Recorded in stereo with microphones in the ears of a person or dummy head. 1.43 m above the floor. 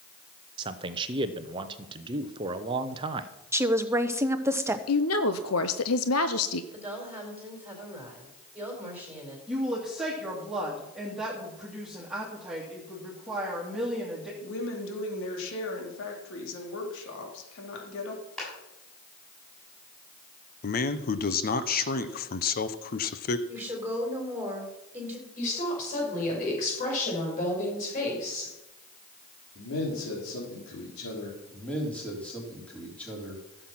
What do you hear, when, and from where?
0.6 s a man speaking: 25° right (ahead or behind), 0.7 m
3.5 s a woman speaking: 15° right (ahead or behind), 0.9 m
4.9 s a woman speaking: 75° left (ahead or behind), 0.7 m
6.7 s a woman speaking: 5° right (ahead or behind), 4 m
9.5 s a woman speaking: centre (ahead or behind), 3 m
14.4 s a woman speaking: 70° left (ahead or behind), 3 m
18.4 s a clap: 5° left (ahead or behind), 7.5 m
20.6 s a man speaking: 50° left (ahead or behind), 0.9 m
23.5 s a woman speaking: 15° right (ahead or behind), 4.5 m
25.4 s a woman speaking: 45° left (ahead or behind), 6 m
29.6 s a man speaking: 75° left (ahead or behind), 4 m
31.5 s a man speaking: 10° left (ahead or behind), 3.5 m